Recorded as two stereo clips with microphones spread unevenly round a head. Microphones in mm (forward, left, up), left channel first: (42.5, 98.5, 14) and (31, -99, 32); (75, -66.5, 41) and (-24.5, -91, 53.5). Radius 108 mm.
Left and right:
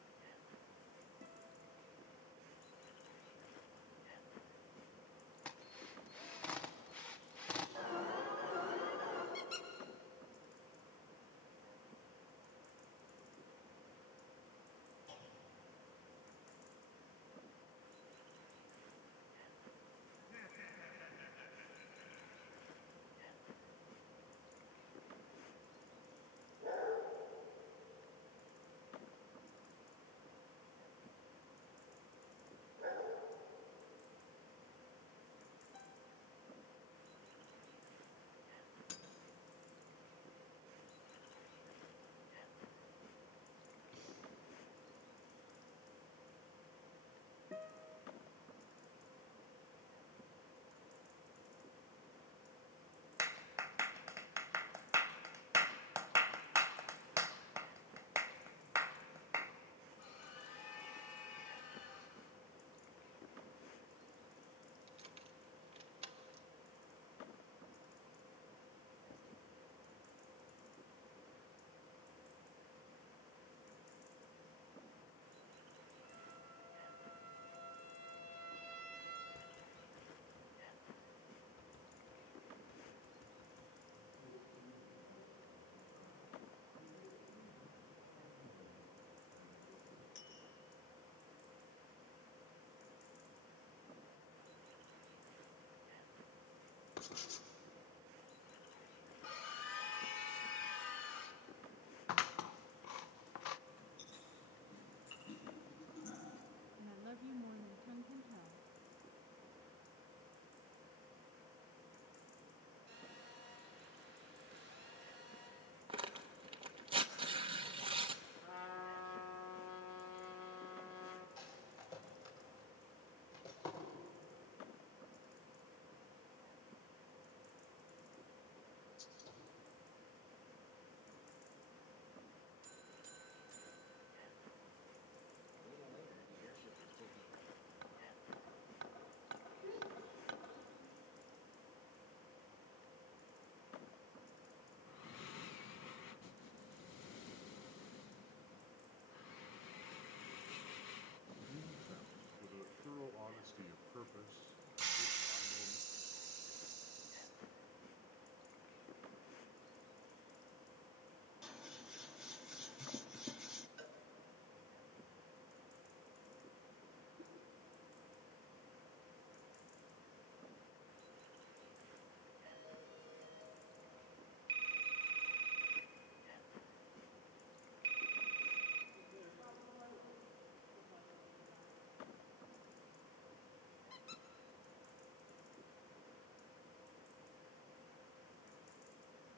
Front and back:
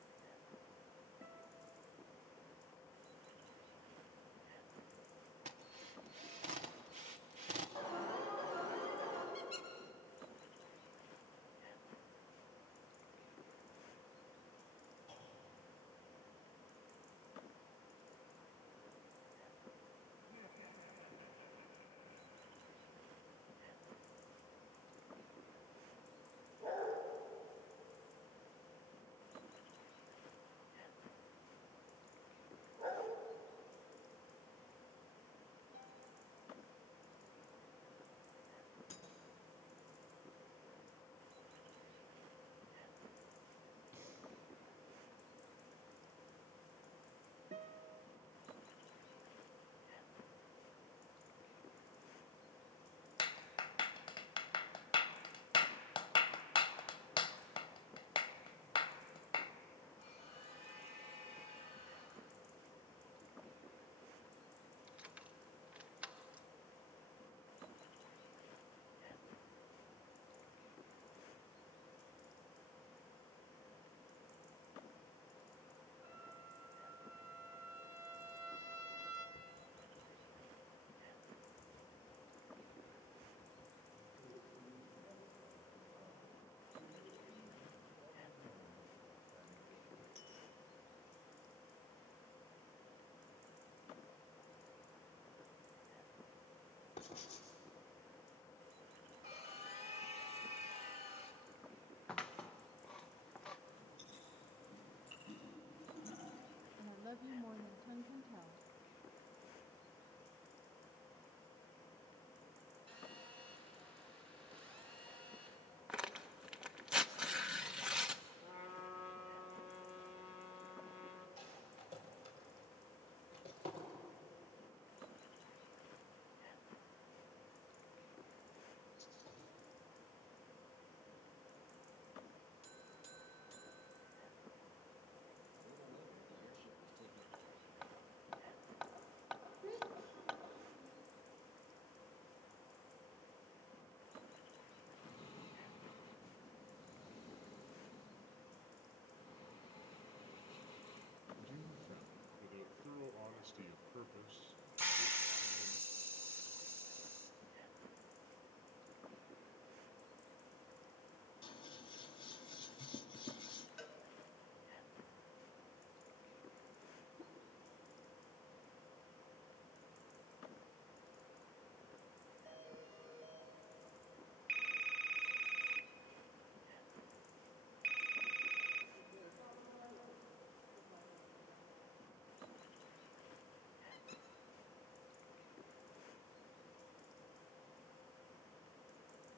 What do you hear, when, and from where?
1.2 s a guitar: 115° right, 1.2 m
5.5 s a drill: 170° left, 1.2 m
7.8 s an alarm: 175° right, 9.5 m
9.3 s a squeak: 140° left, 4.5 m
15.1 s a clunk: 130° left, 6.5 m
20.2 s laughter: 130° left, 1.3 m
26.6 s a dog barking: 150° right, 9 m
32.8 s a dog barking: 140° right, 3.5 m
35.7 s a piano: 175° left, 2 m
38.9 s breaking glass: 95° left, 4 m
43.9 s breathing: 110° right, 8.5 m
47.5 s a guitar: 175° right, 0.7 m
53.2 s a clap: 25° right, 1.0 m
60.0 s a scream: 150° left, 6.5 m
64.9 s keys jangling: 110° right, 0.6 m
69.1 s writing: 90° left, 3.5 m
76.0 s a trumpet: 115° right, 9.5 m
79.3 s tapping: 65° left, 1.6 m
84.0 s a man speaking: 120° right, 9.5 m
90.2 s tapping: 145° left, 6.5 m
97.0 s writing: 80° left, 3 m
99.2 s a scream: 125° left, 2.5 m
102.1 s scissors: 95° left, 0.6 m
103.7 s chewing: 155° left, 9.5 m
106.8 s a woman speaking: 125° right, 1.1 m
112.9 s a phone buzzing: 140° right, 7 m
115.9 s tearing paper: 105° right, 0.9 m
118.4 s a trumpet: 115° left, 2.5 m
121.4 s a rattle: 160° left, 4.5 m
129.0 s a gunshot: 115° left, 7 m
132.6 s a buzzer: 145° right, 1.8 m
135.6 s a man speaking: 170° left, 2.5 m
137.3 s hammering: 90° right, 2.5 m
139.6 s a child speaking: 110° right, 3.5 m
144.9 s breathing: 90° left, 0.6 m
151.4 s a man speaking: 170° right, 1.0 m
154.8 s a hiss: 100° right, 2 m
161.4 s scissors: 15° right, 0.6 m
163.8 s a cowbell: 80° right, 1.9 m
167.2 s a whoosh: 140° right, 4 m
172.4 s a doorbell: 150° right, 5.5 m
174.5 s a phone ringing: 105° right, 0.6 m
178.9 s a woman speaking: 170° right, 4.5 m
183.9 s a squeak: 75° left, 2.5 m